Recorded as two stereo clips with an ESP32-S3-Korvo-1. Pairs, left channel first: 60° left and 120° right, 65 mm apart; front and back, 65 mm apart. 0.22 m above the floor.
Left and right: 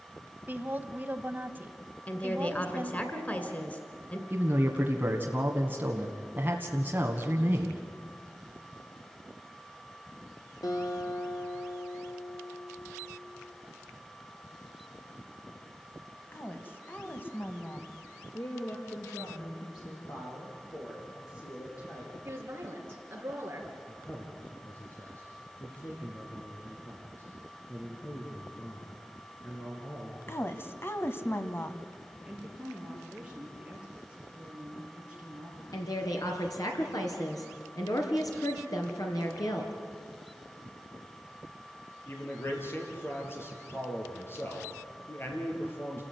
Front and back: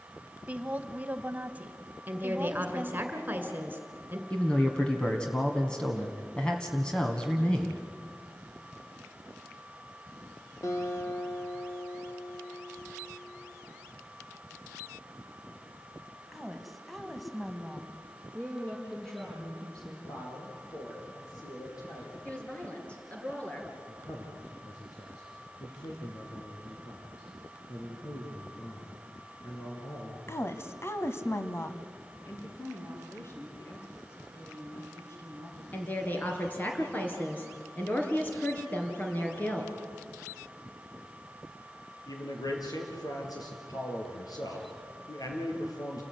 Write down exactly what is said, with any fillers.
Behold Guido Bonatti. And He there they always offered tends to. sacrifices. And even though your pretty birds have all been stolen, the hats themselves remain. Alice, Alice, mon love. We left him trying to buy, court, and seal a title. He was violent, a brawler. Come, Missus S., let's take him by the nose and claps, and impose his wrong. And while all... Alice, Alice, my love. And to find an alteration, the experts agree on sixteen items. And there they offered sacrifices, and Orpheus purged them from their guilt. Even the great Saint Francis of Paula herself, who annually performs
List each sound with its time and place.
0.5 s a woman speaking: 140° right, 1.1 m
2.1 s a woman speaking: 120° left, 2.5 m
4.3 s a man speaking: 70° right, 1.5 m
10.6 s a guitar: 40° left, 2.5 m
16.3 s a woman speaking: 90° left, 1.9 m
18.3 s a woman speaking: 80° left, 4.5 m
20.1 s a woman speaking: 25° left, 8.5 m
22.2 s a woman speaking: 70° right, 4.5 m
23.9 s a man speaking: straight ahead, 3 m
30.3 s a woman speaking: 25° left, 1.3 m
32.2 s a woman speaking: 45° right, 5.5 m
35.7 s a woman speaking: 65° left, 3 m
42.1 s a man speaking: 10° left, 4 m